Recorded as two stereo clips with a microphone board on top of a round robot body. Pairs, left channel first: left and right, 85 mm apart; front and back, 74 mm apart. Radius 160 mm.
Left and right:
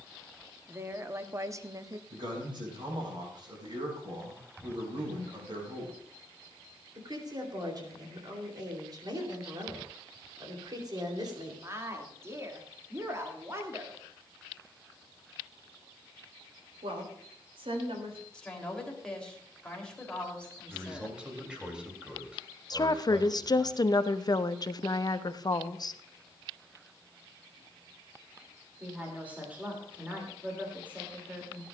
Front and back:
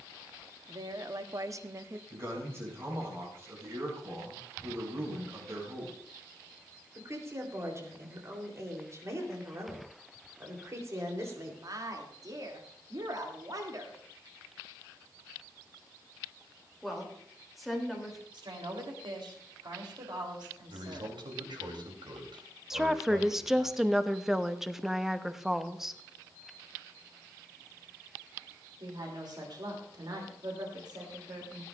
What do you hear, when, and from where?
0.7 s a woman speaking: 155° right, 1.5 m; by 2.0 s 130° right, 0.9 m
2.1 s a man speaking: 125° right, 7.5 m
7.0 s a woman speaking: 130° right, 4 m
11.6 s a woman speaking: 145° right, 3 m
16.8 s a woman speaking: 90° right, 3.5 m
18.3 s a woman speaking: 170° left, 4 m
20.7 s a man speaking: 170° right, 3.5 m
22.7 s a woman speaking: 95° left, 1.0 m
28.8 s a woman speaking: 165° right, 3 m